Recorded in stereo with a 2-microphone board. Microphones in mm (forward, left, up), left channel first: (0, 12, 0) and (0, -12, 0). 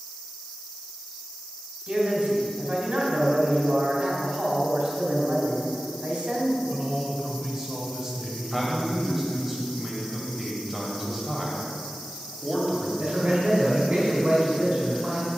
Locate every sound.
1.9 s a man speaking: 55° right (ahead or behind), 1.9 m
6.7 s a man speaking: 10° right (ahead or behind), 1.0 m
8.5 s a man speaking: centre (ahead or behind), 1.7 m
13.0 s a man speaking: 50° right (ahead or behind), 1.9 m